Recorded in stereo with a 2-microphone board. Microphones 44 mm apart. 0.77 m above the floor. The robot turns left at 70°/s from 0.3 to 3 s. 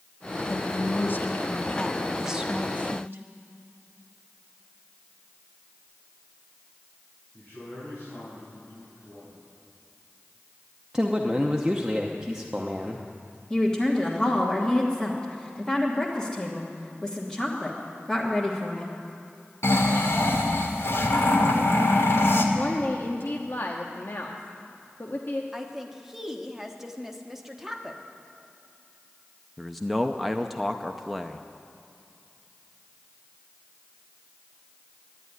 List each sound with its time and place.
0.5 s a woman speaking: 115° left, 1.4 m; by 3.2 s 65° right, 1.4 m
7.3 s a man speaking: 35° left (ahead or behind), 7 m
10.9 s a man speaking: 15° right (ahead or behind), 0.8 m
13.5 s a woman speaking: 15° left (ahead or behind), 1.4 m
19.6 s snoring: 70° left (ahead or behind), 1.8 m
22.5 s a woman speaking: 55° left (ahead or behind), 1.0 m
25.5 s a woman speaking: 10° right (ahead or behind), 1.2 m
29.6 s a man speaking: centre (ahead or behind), 0.5 m